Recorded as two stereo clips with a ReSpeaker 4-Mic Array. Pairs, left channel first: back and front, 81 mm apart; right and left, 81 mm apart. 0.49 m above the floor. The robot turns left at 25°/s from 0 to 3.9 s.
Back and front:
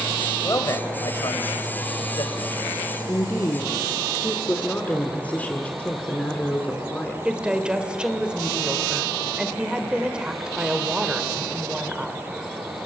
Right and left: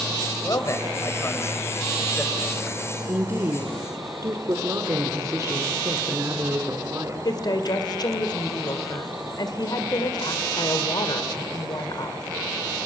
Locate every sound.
0.4 s a man speaking: 125° right, 2.5 m; by 2.9 s 170° left, 2.5 m
3.1 s a woman speaking: 135° left, 1.5 m; by 7.2 s 115° left, 1.5 m
7.2 s a woman speaking: 75° right, 1.9 m